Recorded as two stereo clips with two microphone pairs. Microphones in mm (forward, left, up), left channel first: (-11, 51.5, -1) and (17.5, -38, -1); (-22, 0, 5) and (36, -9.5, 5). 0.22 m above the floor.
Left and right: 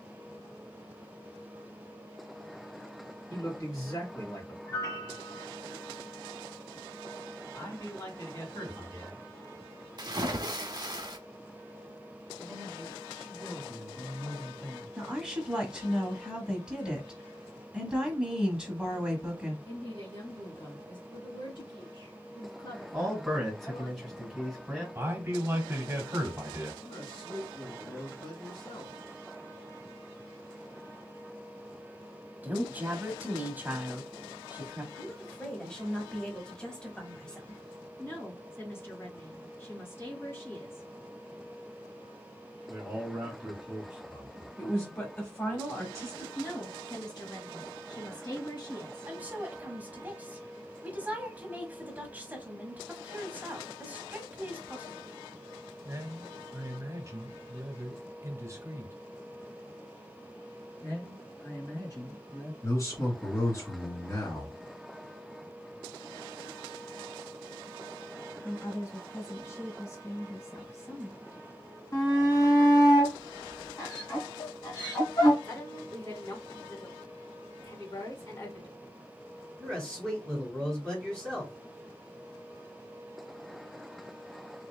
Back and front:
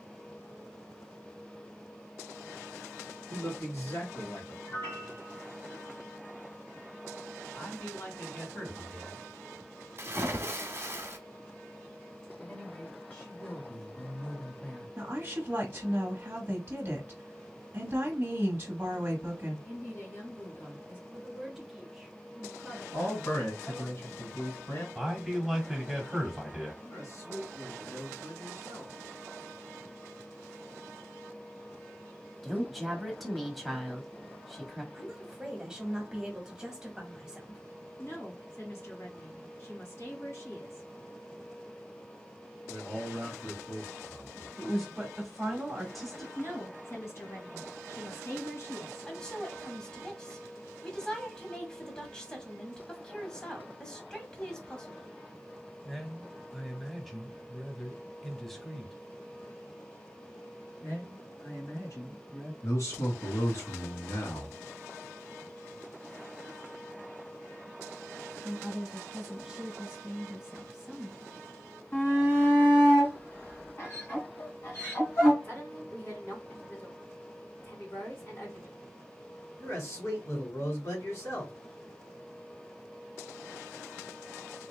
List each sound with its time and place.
3.3 s a man speaking: 145° left, 2.5 m
4.7 s a piano: 150° left, 1.7 m
7.5 s a man speaking: 145° left, 2.5 m
10.0 s a splash: 45° right, 0.7 m
12.4 s a woman speaking: 175° right, 1.6 m
15.0 s a woman speaking: 5° left, 1.2 m
19.6 s a woman speaking: 130° left, 2.5 m
21.1 s a woman speaking: 75° left, 2.0 m
22.9 s a man speaking: 165° right, 2 m
24.9 s a man speaking: 95° right, 1.3 m
26.8 s a man speaking: 140° left, 3 m
32.4 s a woman speaking: 95° right, 0.9 m
34.9 s a woman speaking: 50° left, 1.3 m
38.0 s a woman speaking: 160° left, 2.0 m
42.7 s a man speaking: 145° right, 1.3 m
44.6 s a woman speaking: 80° left, 1.0 m
46.4 s a woman speaking: 140° left, 2 m
49.1 s a woman speaking: 125° right, 1.2 m
55.8 s a man speaking: 105° right, 1.2 m
60.8 s a man speaking: 155° left, 2.5 m
62.6 s a man speaking: 160° left, 2.0 m
68.4 s a woman speaking: 75° left, 1.7 m
71.9 s a shout: 140° left, 2.5 m
75.4 s a woman speaking: 135° left, 2.5 m
79.6 s a man speaking: 175° right, 2 m